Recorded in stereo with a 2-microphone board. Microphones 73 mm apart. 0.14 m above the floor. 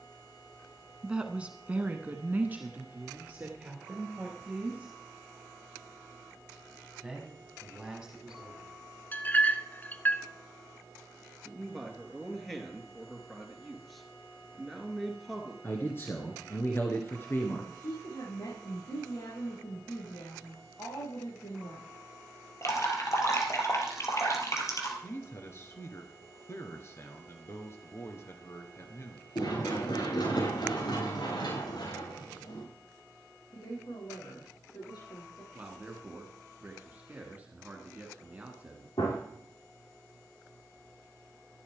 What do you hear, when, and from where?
1.0 s a woman speaking: 10° right (ahead or behind), 1.4 m; by 4.9 s 20° right (ahead or behind), 3 m
7.0 s a man speaking: 5° right (ahead or behind), 6.5 m
9.1 s a clink: 25° left (ahead or behind), 0.8 m
11.4 s a man speaking: centre (ahead or behind), 2.5 m
15.6 s a man speaking: 35° left (ahead or behind), 1.8 m
17.6 s a woman speaking: 75° left (ahead or behind), 5.5 m
22.6 s dripping: 45° left (ahead or behind), 3 m
25.0 s a man speaking: 35° left (ahead or behind), 2.5 m
29.4 s running footsteps: 75° left (ahead or behind), 10 m
33.5 s a woman speaking: 70° left (ahead or behind), 6.5 m
35.5 s a man speaking: 15° right (ahead or behind), 1.8 m
39.0 s a gunshot: 80° left, 9 m